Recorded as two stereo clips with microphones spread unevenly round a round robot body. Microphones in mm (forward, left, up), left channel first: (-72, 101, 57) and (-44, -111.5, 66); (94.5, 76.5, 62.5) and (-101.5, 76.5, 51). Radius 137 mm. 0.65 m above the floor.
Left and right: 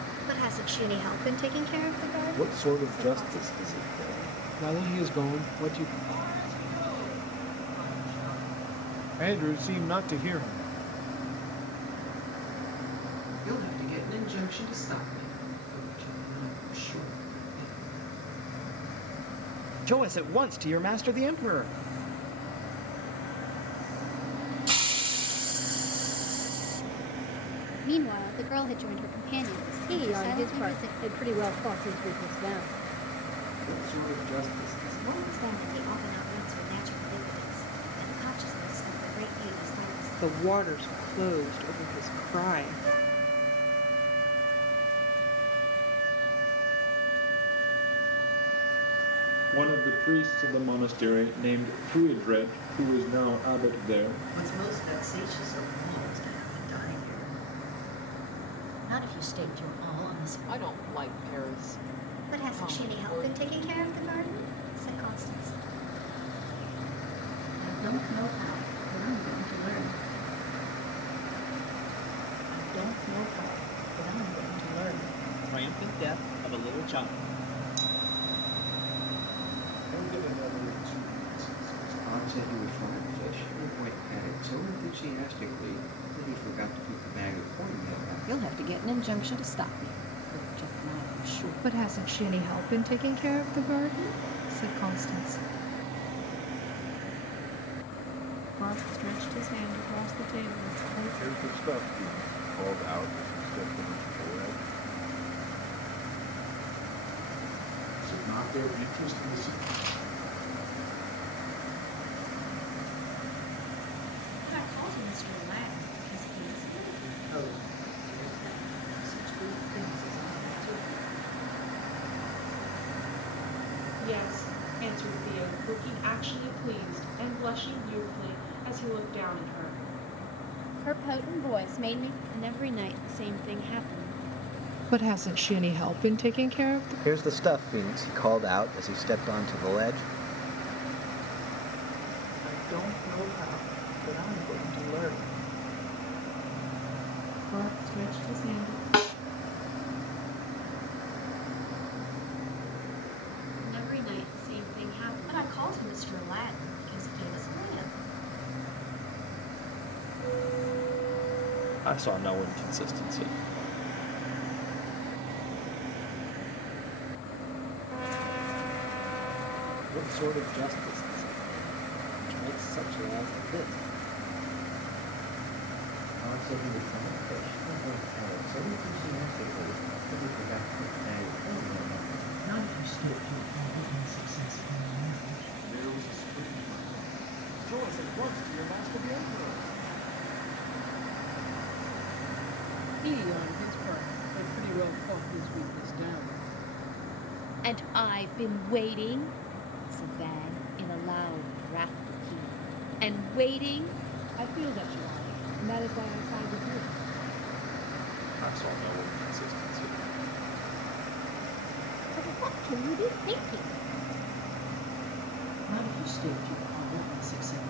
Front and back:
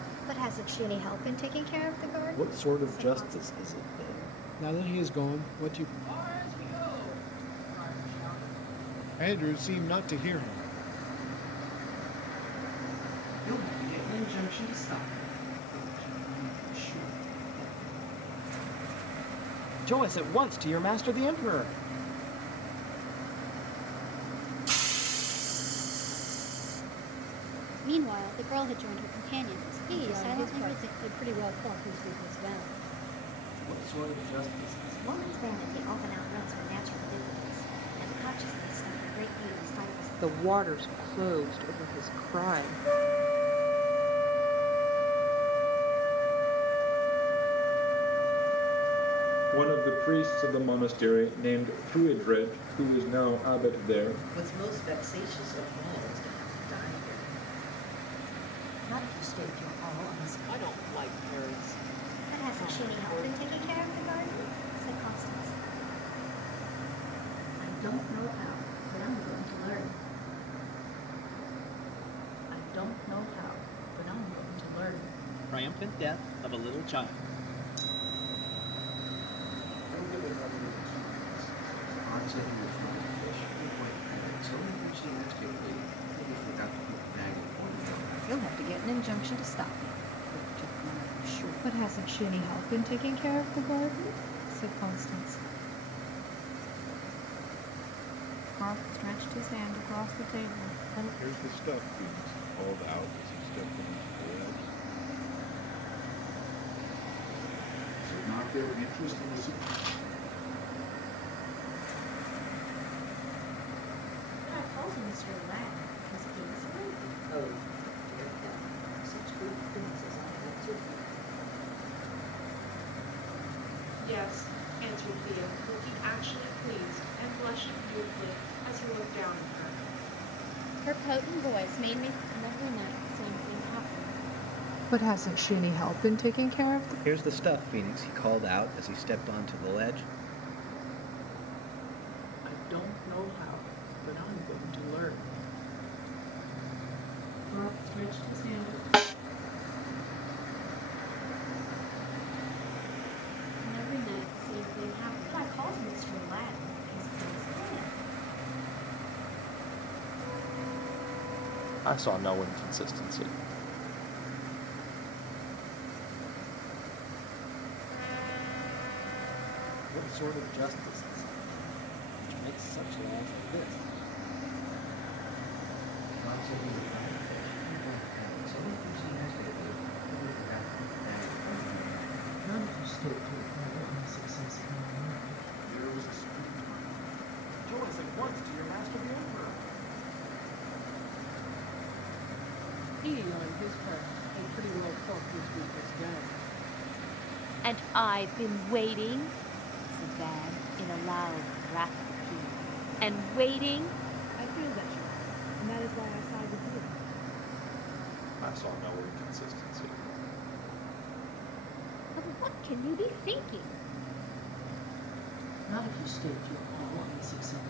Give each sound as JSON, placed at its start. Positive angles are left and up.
{"t": 0.3, "sound": "a woman speaking", "azimuth_deg": -95, "distance_m": 1.3}
{"t": 2.4, "sound": "a man speaking", "azimuth_deg": -20, "distance_m": 1.1}
{"t": 4.6, "sound": "a man speaking", "azimuth_deg": 20, "distance_m": 0.7}
{"t": 6.0, "sound": "a woman speaking", "azimuth_deg": -45, "distance_m": 6.0}
{"t": 9.2, "sound": "a man speaking", "azimuth_deg": 0, "distance_m": 0.6}
{"t": 13.4, "sound": "a woman speaking", "azimuth_deg": -45, "distance_m": 6.0}
{"t": 19.9, "sound": "a man speaking", "azimuth_deg": -55, "distance_m": 0.7}
{"t": 24.7, "sound": "a hiss", "azimuth_deg": -150, "distance_m": 0.5}
{"t": 27.8, "sound": "a woman speaking", "azimuth_deg": 140, "distance_m": 0.7}
{"t": 29.9, "sound": "a woman speaking", "azimuth_deg": -170, "distance_m": 0.7}
{"t": 33.6, "sound": "a man speaking", "azimuth_deg": -20, "distance_m": 5.5}
{"t": 35.0, "sound": "a woman speaking", "azimuth_deg": -35, "distance_m": 2.0}
{"t": 40.2, "sound": "a woman speaking", "azimuth_deg": 130, "distance_m": 0.8}
{"t": 42.8, "sound": "a flute", "azimuth_deg": -85, "distance_m": 0.9}
{"t": 49.5, "sound": "a man speaking", "azimuth_deg": -35, "distance_m": 2.0}
{"t": 54.3, "sound": "a man speaking", "azimuth_deg": -55, "distance_m": 6.5}
{"t": 58.9, "sound": "a woman speaking", "azimuth_deg": -75, "distance_m": 2.5}
{"t": 60.5, "sound": "a woman speaking", "azimuth_deg": 35, "distance_m": 1.3}
{"t": 62.3, "sound": "a woman speaking", "azimuth_deg": -40, "distance_m": 3.5}
{"t": 67.6, "sound": "a woman speaking", "azimuth_deg": -20, "distance_m": 8.0}
{"t": 72.5, "sound": "a woman speaking", "azimuth_deg": -20, "distance_m": 3.5}
{"t": 75.5, "sound": "a man speaking", "azimuth_deg": 50, "distance_m": 0.7}
{"t": 77.4, "sound": "a chime", "azimuth_deg": -70, "distance_m": 3.5}
{"t": 79.9, "sound": "a man speaking", "azimuth_deg": -85, "distance_m": 1.7}
{"t": 82.0, "sound": "a man speaking", "azimuth_deg": -20, "distance_m": 6.0}
{"t": 88.3, "sound": "a woman speaking", "azimuth_deg": -90, "distance_m": 0.9}
{"t": 91.6, "sound": "a woman speaking", "azimuth_deg": -55, "distance_m": 0.8}
{"t": 98.6, "sound": "a woman speaking", "azimuth_deg": 80, "distance_m": 1.3}
{"t": 101.2, "sound": "a man speaking", "azimuth_deg": -5, "distance_m": 0.7}
{"t": 108.0, "sound": "a man speaking", "azimuth_deg": -40, "distance_m": 7.0}
{"t": 109.6, "sound": "a pop", "azimuth_deg": -25, "distance_m": 6.0}
{"t": 114.5, "sound": "a woman speaking", "azimuth_deg": -80, "distance_m": 5.5}
{"t": 117.0, "sound": "a man speaking", "azimuth_deg": -50, "distance_m": 9.0}
{"t": 124.0, "sound": "a woman speaking", "azimuth_deg": -15, "distance_m": 6.0}
{"t": 130.8, "sound": "a woman speaking", "azimuth_deg": 30, "distance_m": 0.7}
{"t": 132.3, "sound": "a woman speaking", "azimuth_deg": -125, "distance_m": 0.6}
{"t": 134.9, "sound": "a woman speaking", "azimuth_deg": -60, "distance_m": 0.6}
{"t": 137.1, "sound": "a man speaking", "azimuth_deg": -155, "distance_m": 0.7}
{"t": 142.4, "sound": "a woman speaking", "azimuth_deg": 0, "distance_m": 3.0}
{"t": 147.5, "sound": "a woman speaking", "azimuth_deg": 20, "distance_m": 5.0}
{"t": 148.9, "sound": "a snare drum", "azimuth_deg": 90, "distance_m": 0.8}
{"t": 153.6, "sound": "a woman speaking", "azimuth_deg": -70, "distance_m": 8.5}
{"t": 155.3, "sound": "a woman speaking", "azimuth_deg": -70, "distance_m": 5.5}
{"t": 160.2, "sound": "a flute", "azimuth_deg": -85, "distance_m": 4.5}
{"t": 161.8, "sound": "a man speaking", "azimuth_deg": 65, "distance_m": 0.6}
{"t": 167.9, "sound": "a trumpet", "azimuth_deg": 5, "distance_m": 3.5}
{"t": 169.9, "sound": "a man speaking", "azimuth_deg": -15, "distance_m": 1.5}
{"t": 176.2, "sound": "a man speaking", "azimuth_deg": -20, "distance_m": 4.5}
{"t": 182.4, "sound": "a woman speaking", "azimuth_deg": -75, "distance_m": 6.5}
{"t": 185.6, "sound": "a man speaking", "azimuth_deg": -15, "distance_m": 2.5}
{"t": 187.7, "sound": "a man speaking", "azimuth_deg": -25, "distance_m": 3.0}
{"t": 193.0, "sound": "a woman speaking", "azimuth_deg": -50, "distance_m": 1.5}
{"t": 197.6, "sound": "a woman speaking", "azimuth_deg": 85, "distance_m": 0.6}
{"t": 204.4, "sound": "a woman speaking", "azimuth_deg": -30, "distance_m": 0.9}
{"t": 208.4, "sound": "a man speaking", "azimuth_deg": -50, "distance_m": 2.5}
{"t": 212.2, "sound": "a woman speaking", "azimuth_deg": 35, "distance_m": 0.9}
{"t": 215.7, "sound": "a woman speaking", "azimuth_deg": -30, "distance_m": 6.5}